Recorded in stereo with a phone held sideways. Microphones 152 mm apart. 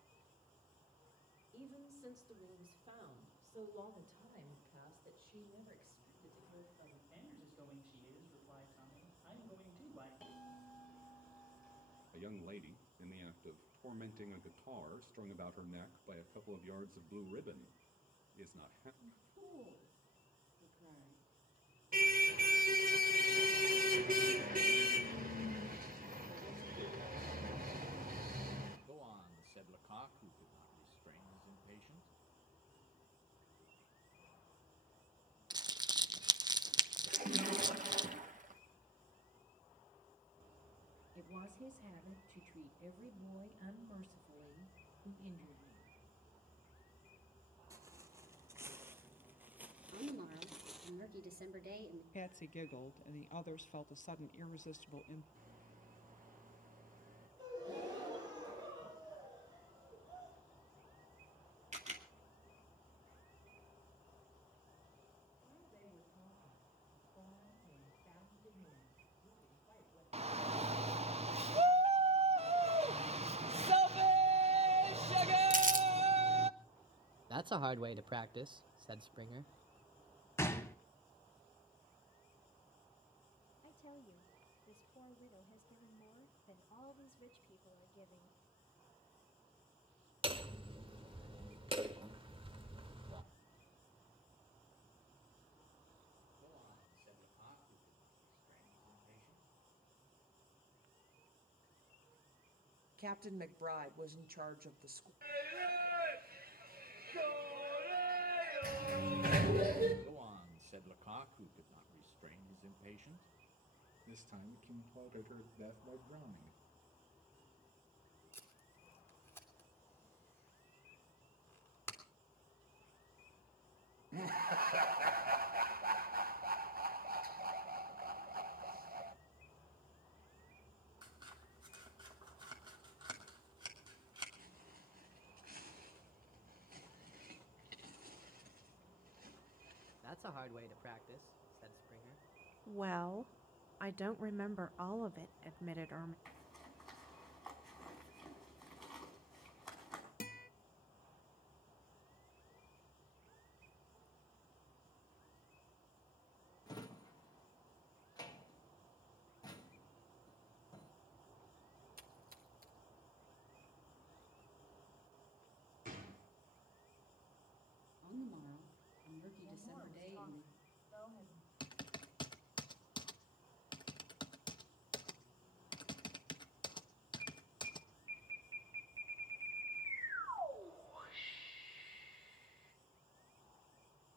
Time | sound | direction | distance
1.5 | a woman speaking | 15° right (ahead or behind) | 4 m
7.1 | a man speaking | 10° right (ahead or behind) | 7 m
10.2 | a bell | centre (ahead or behind) | 9 m
12.1 | a man speaking | 70° right (ahead or behind) | 1.6 m
19.0 | a woman speaking | 70° right (ahead or behind) | 2.5 m
21.9 | a car horn | 70° right (ahead or behind) | 2.5 m
28.9 | a man speaking | 40° right (ahead or behind) | 1.6 m
35.5 | crumpling | 30° right (ahead or behind) | 0.5 m
37.1 | a splash | 60° right (ahead or behind) | 1.3 m
41.1 | a woman speaking | 55° right (ahead or behind) | 2.5 m
47.7 | footsteps | 20° right (ahead or behind) | 1.6 m
49.9 | a woman speaking | 80° right | 2.5 m
52.1 | a woman speaking | 55° left (ahead or behind) | 0.7 m
55.4 | a microwave | 65° right (ahead or behind) | 1.3 m
57.4 | a gasp | 25° right (ahead or behind) | 5 m
61.7 | a camera shutter | 50° right (ahead or behind) | 2.5 m
65.4 | a woman speaking | 10° left (ahead or behind) | 6 m
70.1 | a shout | 45° right (ahead or behind) | 0.7 m
75.5 | crumpling | 60° right (ahead or behind) | 1.2 m
77.3 | a man speaking | 30° right (ahead or behind) | 0.5 m
80.4 | a gunshot | 20° left (ahead or behind) | 1.3 m
83.6 | a woman speaking | 40° left (ahead or behind) | 1.6 m
90.2 | hammering | 35° right (ahead or behind) | 1.1 m
96.4 | a man speaking | 80° right | 5 m
103.0 | a woman speaking | 80° right | 1.4 m
105.2 | singing | 85° right | 1.3 m
108.6 | a sliding door | 85° right | 8 m
110.0 | a man speaking | 50° right (ahead or behind) | 1.3 m
114.1 | a man speaking | 55° right (ahead or behind) | 2.0 m
118.3 | tape being pulled | 15° left (ahead or behind) | 3 m
124.1 | laughter | 80° right | 0.9 m
131.0 | scissors | 30° right (ahead or behind) | 3 m
134.4 | footsteps | 70° right (ahead or behind) | 6.5 m
140.0 | a man speaking | 15° right (ahead or behind) | 0.8 m
142.7 | a woman speaking | 15° right (ahead or behind) | 0.6 m
146.2 | a zipper | centre (ahead or behind) | 5 m
150.2 | a guitar | 75° left (ahead or behind) | 0.6 m
156.7 | a drawer | 25° left (ahead or behind) | 0.9 m
162.0 | a splash | 75° right (ahead or behind) | 1.1 m
165.8 | a gunshot | 60° right (ahead or behind) | 2.5 m
168.0 | a woman speaking | 75° right (ahead or behind) | 3.5 m
169.4 | a woman speaking | centre (ahead or behind) | 7 m
171.6 | typing on a keyboard | 30° left (ahead or behind) | 0.8 m
177.2 | an alarm | 25° right (ahead or behind) | 2.5 m
180.6 | a whoosh | centre (ahead or behind) | 4.5 m